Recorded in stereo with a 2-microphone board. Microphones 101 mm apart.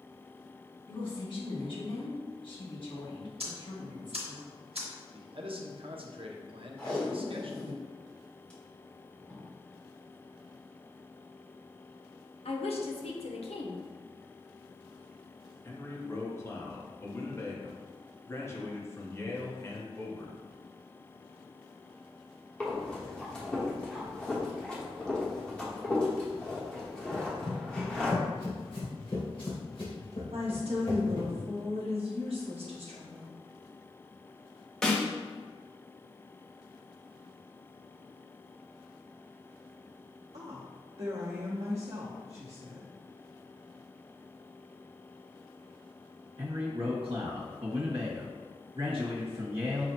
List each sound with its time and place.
0.9 s a woman speaking: 55° left (ahead or behind), 1.5 m
3.4 s ticking: 70° right (ahead or behind), 1.2 m
5.1 s a man speaking: 60° right (ahead or behind), 0.5 m
6.8 s tape being pulled: 15° left (ahead or behind), 1.0 m
12.4 s a woman speaking: 70° left (ahead or behind), 0.7 m
15.7 s a man speaking: 25° left (ahead or behind), 0.9 m
22.6 s breathing: 10° left (ahead or behind), 0.9 m
27.1 s running footsteps: 45° left (ahead or behind), 1.8 m; by 31.3 s 60° left (ahead or behind), 4 m
30.3 s a woman speaking: 65° right (ahead or behind), 1.2 m
34.8 s a snare drum: 5° left (ahead or behind), 0.6 m
40.3 s a woman speaking: 80° right, 0.7 m
46.4 s a man speaking: 60° right (ahead or behind), 1.5 m